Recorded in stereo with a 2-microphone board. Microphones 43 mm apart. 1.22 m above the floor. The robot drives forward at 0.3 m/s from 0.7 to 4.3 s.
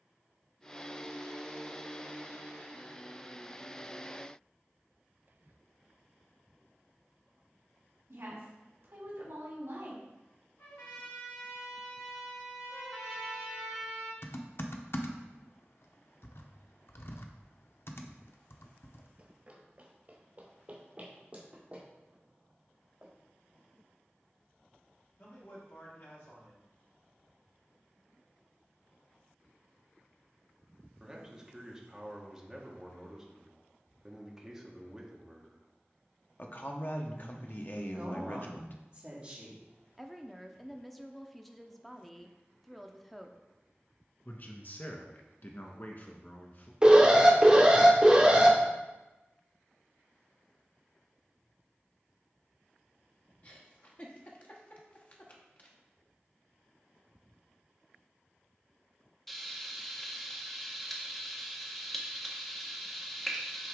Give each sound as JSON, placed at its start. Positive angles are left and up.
{"t": 5.3, "sound": "whispering", "side_deg": -50, "distance_m": 0.6}
{"t": 8.1, "sound": "a woman speaking", "side_deg": -65, "distance_m": 3.0}
{"t": 10.6, "sound": "a trumpet", "side_deg": 85, "distance_m": 1.9}
{"t": 12.7, "sound": "a trumpet", "side_deg": -10, "distance_m": 2.5}
{"t": 14.2, "sound": "typing on a keyboard", "side_deg": 60, "distance_m": 0.6}
{"t": 19.2, "sound": "running footsteps", "side_deg": -30, "distance_m": 1.3}
{"t": 25.2, "sound": "a man speaking", "side_deg": 65, "distance_m": 2.5}
{"t": 31.0, "sound": "a man speaking", "side_deg": -10, "distance_m": 1.3}
{"t": 36.4, "sound": "a man speaking", "side_deg": 45, "distance_m": 0.7}
{"t": 38.0, "sound": "a woman speaking", "side_deg": -20, "distance_m": 2.5}
{"t": 40.0, "sound": "a woman speaking", "side_deg": 5, "distance_m": 0.5}
{"t": 44.2, "sound": "a man speaking", "side_deg": 40, "distance_m": 1.0}
{"t": 46.8, "sound": "an alarm", "side_deg": -20, "distance_m": 1.0}
{"t": 53.4, "sound": "a giggle", "side_deg": 35, "distance_m": 0.9}
{"t": 59.3, "sound": "frying", "side_deg": 5, "distance_m": 0.9}